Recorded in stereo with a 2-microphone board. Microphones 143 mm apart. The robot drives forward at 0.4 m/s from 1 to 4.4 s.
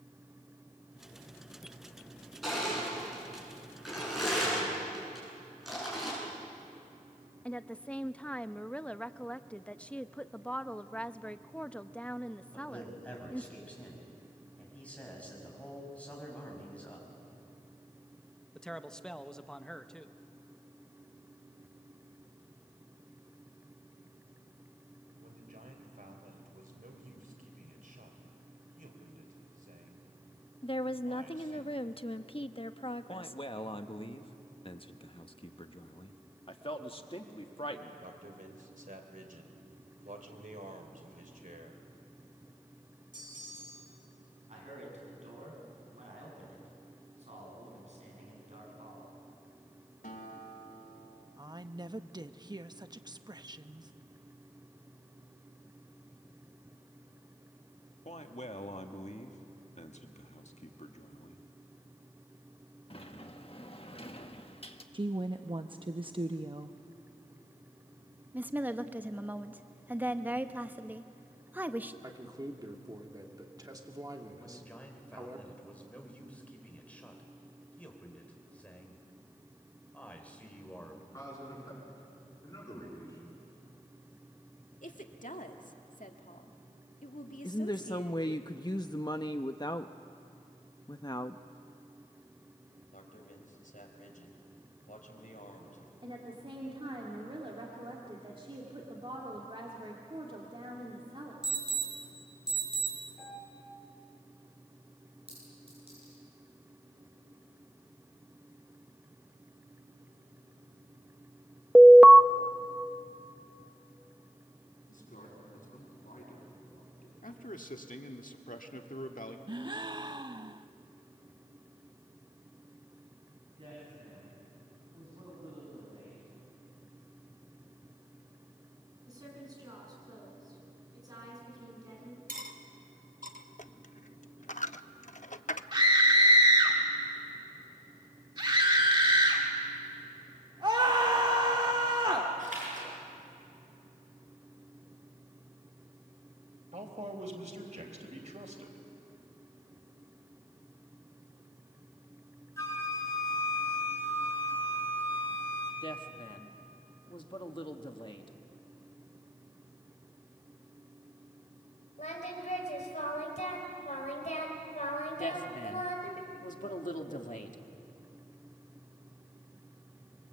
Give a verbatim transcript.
And at the same time, Marilla recollected that she had put the bottle of raspberry cordial down in the cellar. But little ever escapes him, and he says that the whole Southern Army is up. The terrible spell was upon her, too. When the giant found that it was no use keeping it shut, he opened it, saying, "There was nothing in the room to impede their progress." "Quite well, I believe," answered the housekeeper dryly. "I felt distinctly frightened." Doctor Vincent sat rigid, watching the arms of his chair. I hurried to the door. When I opened it, saw a woman standing in the dark hall. I never did hear such expressions. "Quite well, I believe," answered the housekeeper dryly. He went at once to the studio. Miss Miller looked at him a moment, and then, very placidly, "I wish..." I conclude, therefore, that the test of liveliness... When the giant found that it was no use keeping it shut, he opened it, saying, "I see you are..." Positive. Another reason. "If it does," said Paul, "it will be associated..." Isn't there some way you could use the money without... without... Doctor Vincent sat rigid, watching the arms. And at the same time, Marilla recollected that she had put the bottle of raspberry cordial down in the cellar. After assisting in the suppression of the rebellion... How far was Mister Jenks to be trusted? Death, then, was but a little delayed. London Bridge is falling down, falling down, falling Death, down. Death, then, was but a little delayed.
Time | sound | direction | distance
2.4 | crushing | centre (ahead or behind) | 8.5 m
7.5 | a woman speaking | 10° left (ahead or behind) | 0.5 m
12.5 | a man speaking | 10° left (ahead or behind) | 6 m
18.6 | a man speaking | 5° left (ahead or behind) | 0.8 m
25.2 | a man speaking | 75° right (ahead or behind) | 4 m
30.6 | a woman speaking | 40° left (ahead or behind) | 0.9 m
33.1 | a man speaking | 40° left (ahead or behind) | 1.1 m
36.5 | a man speaking | 40° left (ahead or behind) | 1.6 m
38.0 | a man speaking | 65° right (ahead or behind) | 3 m
43.1 | a bell | 65° right (ahead or behind) | 6.5 m
44.5 | a man speaking | 55° right (ahead or behind) | 7 m
50.0 | a guitar | 75° left (ahead or behind) | 3 m
51.4 | a woman speaking | 30° right (ahead or behind) | 0.8 m
58.0 | a man speaking | 55° left (ahead or behind) | 1.4 m
62.9 | a sliding door | 45° left (ahead or behind) | 1.2 m
64.9 | a woman speaking | 35° right (ahead or behind) | 0.7 m
68.3 | a woman speaking | 10° right (ahead or behind) | 0.9 m
72.0 | a man speaking | 25° right (ahead or behind) | 2.5 m
74.4 | a man speaking | 10° left (ahead or behind) | 3.5 m
81.1 | a man speaking | 20° left (ahead or behind) | 9 m
84.8 | a woman speaking | 65° left (ahead or behind) | 1.9 m
87.4 | a woman speaking | 30° left (ahead or behind) | 0.6 m
92.9 | a man speaking | 65° left (ahead or behind) | 4 m
96.0 | a woman speaking | 40° right (ahead or behind) | 2.5 m
101.4 | an alarm | 5° right (ahead or behind) | 7.5 m
103.2 | a piano | 5° right (ahead or behind) | 7 m
105.3 | a clink | 45° right (ahead or behind) | 9.5 m
111.8 | an alarm | centre (ahead or behind) | 0.8 m
114.9 | a man speaking | 65° left (ahead or behind) | 6 m
117.2 | a man speaking | 70° left (ahead or behind) | 1.6 m
119.5 | a gasp | 35° right (ahead or behind) | 0.7 m
123.6 | a woman speaking | 40° right (ahead or behind) | 7 m
129.1 | a woman speaking | 30° right (ahead or behind) | 7.5 m
132.3 | cutlery clinking | 75° right (ahead or behind) | 1.7 m
133.6 | a dropped coin | 60° left (ahead or behind) | 0.6 m
135.7 | a scream | 35° right (ahead or behind) | 1.8 m
142.4 | a splash | 65° right (ahead or behind) | 6.5 m
146.7 | a man speaking | 55° right (ahead or behind) | 3.5 m
152.6 | a flute | 20° left (ahead or behind) | 4.5 m
155.8 | a woman speaking | 35° left (ahead or behind) | 1.3 m
162.0 | singing | 55° left (ahead or behind) | 3.5 m
165.2 | a woman speaking | 65° left (ahead or behind) | 1.7 m